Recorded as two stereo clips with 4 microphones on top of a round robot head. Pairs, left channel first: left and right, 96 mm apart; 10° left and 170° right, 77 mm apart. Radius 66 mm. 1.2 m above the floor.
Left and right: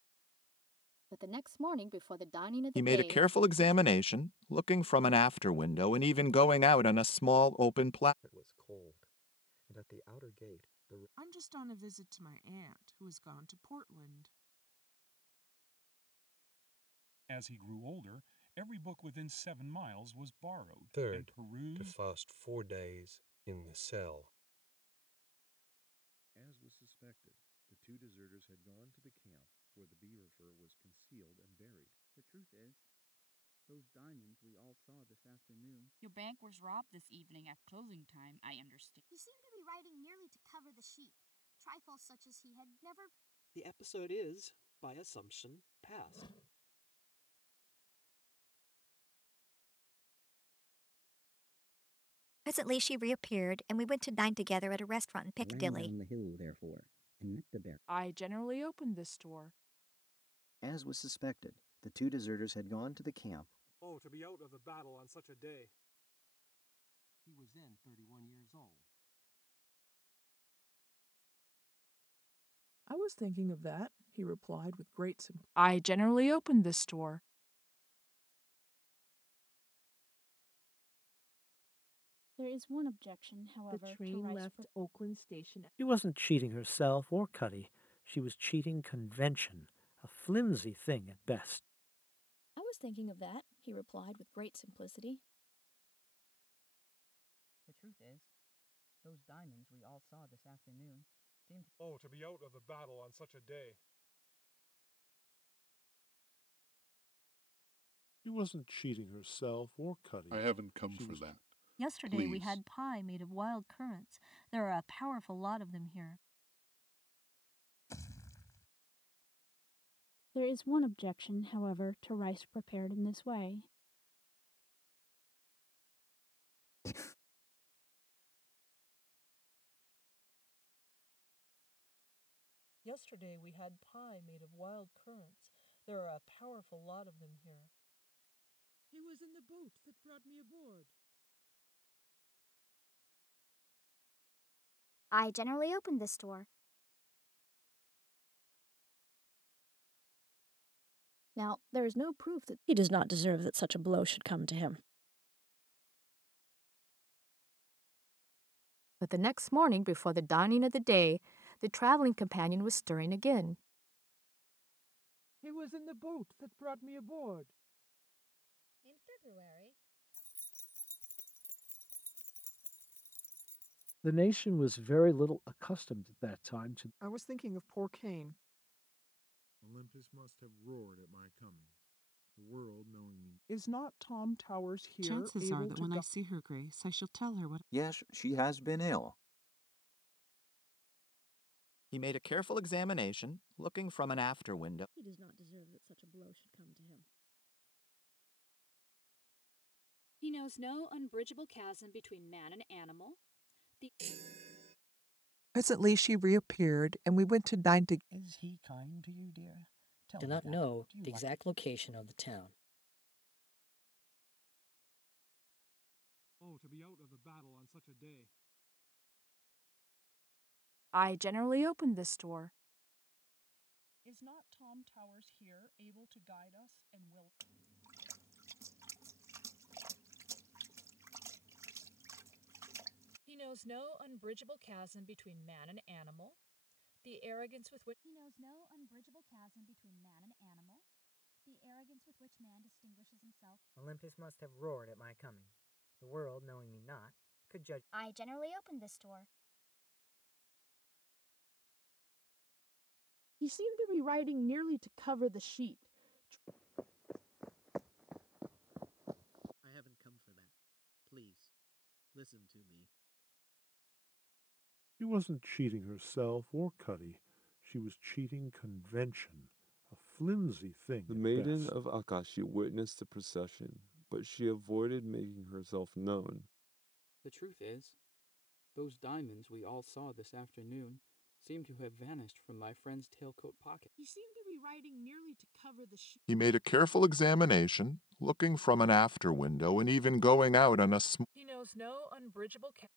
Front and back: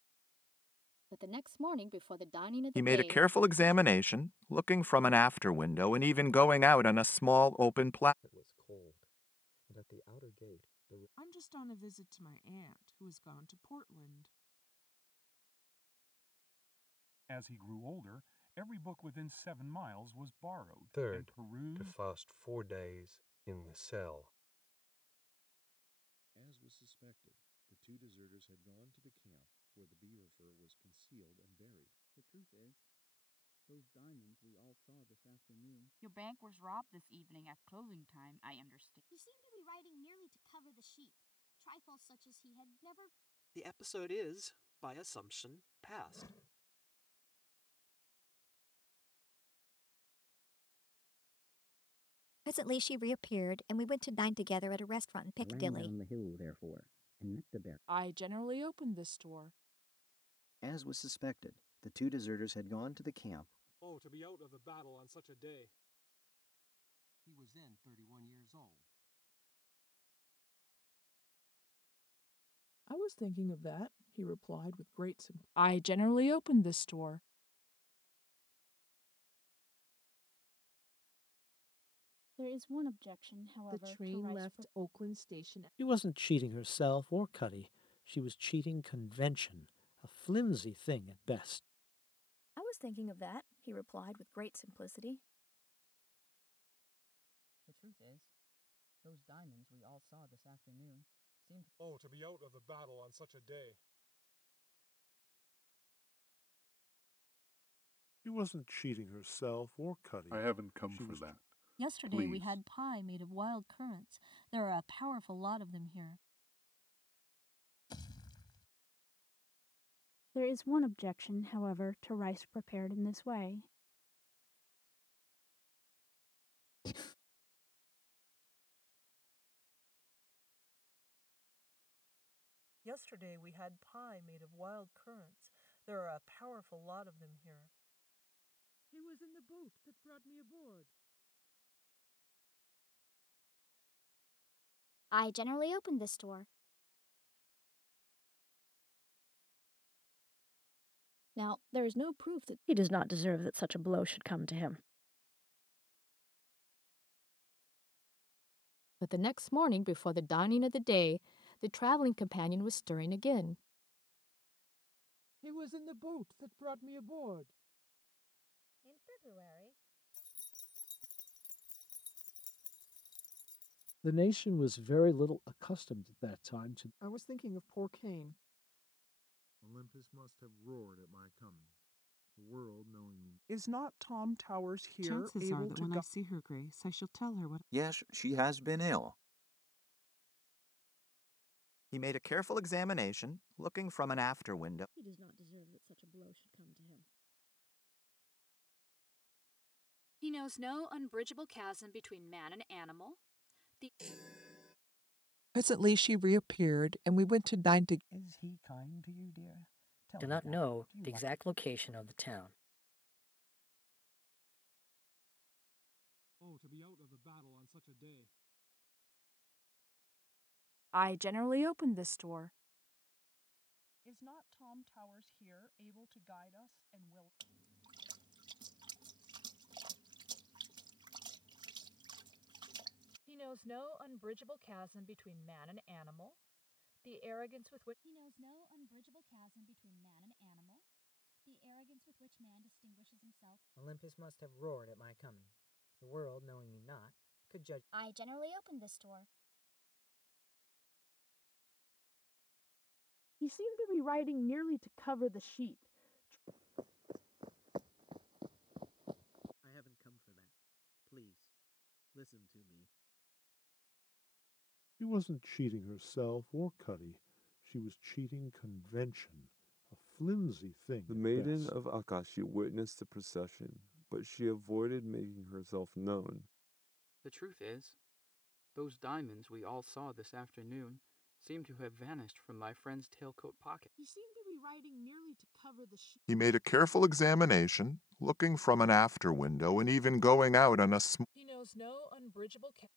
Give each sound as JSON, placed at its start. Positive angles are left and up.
{"t": 1.1, "sound": "a woman speaking", "azimuth_deg": -145}
{"t": 2.8, "sound": "a man speaking", "azimuth_deg": 75}
{"t": 8.2, "sound": "a man speaking", "azimuth_deg": 5}
{"t": 11.2, "sound": "a woman speaking", "azimuth_deg": -45}
{"t": 17.3, "sound": "a man speaking", "azimuth_deg": -95}
{"t": 20.9, "sound": "a man speaking", "azimuth_deg": -85}
{"t": 26.4, "sound": "a man speaking", "azimuth_deg": -165}
{"t": 32.2, "sound": "a man speaking", "azimuth_deg": -10}
{"t": 36.0, "sound": "a woman speaking", "azimuth_deg": -90}
{"t": 39.1, "sound": "a woman speaking", "azimuth_deg": -35}
{"t": 43.5, "sound": "a man speaking", "azimuth_deg": 100}
{"t": 46.1, "sound": "a whoosh", "azimuth_deg": 55}
{"t": 52.5, "sound": "a woman speaking", "azimuth_deg": 0}
{"t": 55.4, "sound": "a man speaking", "azimuth_deg": -95}
{"t": 57.9, "sound": "a woman speaking", "azimuth_deg": 180}
{"t": 60.6, "sound": "a man speaking", "azimuth_deg": 45}
{"t": 63.8, "sound": "a man speaking", "azimuth_deg": 30}
{"t": 67.3, "sound": "a man speaking", "azimuth_deg": 155}
{"t": 72.9, "sound": "a woman speaking", "azimuth_deg": -35}
{"t": 75.6, "sound": "a woman speaking", "azimuth_deg": 5}
{"t": 82.4, "sound": "a woman speaking", "azimuth_deg": -135}
{"t": 83.7, "sound": "a woman speaking", "azimuth_deg": 165}
{"t": 85.8, "sound": "a man speaking", "azimuth_deg": 20}
{"t": 92.6, "sound": "a woman speaking", "azimuth_deg": 70}
{"t": 97.7, "sound": "a man speaking", "azimuth_deg": 175}
{"t": 101.8, "sound": "a man speaking", "azimuth_deg": 170}
{"t": 108.2, "sound": "a man speaking", "azimuth_deg": 65}
{"t": 110.3, "sound": "a man speaking", "azimuth_deg": -100}
{"t": 111.8, "sound": "a woman speaking", "azimuth_deg": -175}
{"t": 117.9, "sound": "a pop", "azimuth_deg": 35}
{"t": 120.3, "sound": "a woman speaking", "azimuth_deg": 55}
{"t": 126.8, "sound": "breathing", "azimuth_deg": 30}
{"t": 132.8, "sound": "a woman speaking", "azimuth_deg": 130}
{"t": 138.9, "sound": "a woman speaking", "azimuth_deg": -65}
{"t": 145.1, "sound": "a woman speaking", "azimuth_deg": 30}
{"t": 151.4, "sound": "a woman speaking", "azimuth_deg": -150}
{"t": 152.7, "sound": "a woman speaking", "azimuth_deg": -100}
{"t": 159.0, "sound": "a woman speaking", "azimuth_deg": -30}
{"t": 165.4, "sound": "a woman speaking", "azimuth_deg": -165}
{"t": 168.8, "sound": "a woman speaking", "azimuth_deg": -95}
{"t": 170.1, "sound": "keys jangling", "azimuth_deg": 30}
{"t": 174.0, "sound": "a man speaking", "azimuth_deg": 15}
{"t": 177.0, "sound": "a woman speaking", "azimuth_deg": 0}
{"t": 179.6, "sound": "a man speaking", "azimuth_deg": -120}
{"t": 183.5, "sound": "a woman speaking", "azimuth_deg": 145}
{"t": 185.0, "sound": "a woman speaking", "azimuth_deg": -50}
{"t": 187.7, "sound": "a man speaking", "azimuth_deg": 150}
{"t": 191.9, "sound": "a man speaking", "azimuth_deg": 60}
{"t": 195.0, "sound": "a woman speaking", "azimuth_deg": -140}
{"t": 200.2, "sound": "a woman speaking", "azimuth_deg": 105}
{"t": 204.0, "sound": "a chime", "azimuth_deg": -85}
{"t": 205.6, "sound": "a woman speaking", "azimuth_deg": -150}
{"t": 208.1, "sound": "a man speaking", "azimuth_deg": -55}
{"t": 210.2, "sound": "a man speaking", "azimuth_deg": 75}
{"t": 216.4, "sound": "a man speaking", "azimuth_deg": 180}
{"t": 220.9, "sound": "a woman speaking", "azimuth_deg": -135}
{"t": 224.1, "sound": "a woman speaking", "azimuth_deg": -85}
{"t": 227.4, "sound": "a splash", "azimuth_deg": -155}
{"t": 233.3, "sound": "a woman speaking", "azimuth_deg": -90}
{"t": 238.0, "sound": "a woman speaking", "azimuth_deg": -150}
{"t": 243.8, "sound": "a man speaking", "azimuth_deg": 25}
{"t": 247.9, "sound": "a woman speaking", "azimuth_deg": 180}
{"t": 253.4, "sound": "a woman speaking", "azimuth_deg": -60}
{"t": 256.5, "sound": "footsteps", "azimuth_deg": 170}
{"t": 259.6, "sound": "a man speaking", "azimuth_deg": -55}
{"t": 265.0, "sound": "a man speaking", "azimuth_deg": -25}
{"t": 271.1, "sound": "a man speaking", "azimuth_deg": -125}
{"t": 277.2, "sound": "a man speaking", "azimuth_deg": 115}
{"t": 284.0, "sound": "a woman speaking", "azimuth_deg": -125}
{"t": 286.3, "sound": "a man speaking", "azimuth_deg": 55}
{"t": 291.4, "sound": "a woman speaking", "azimuth_deg": -20}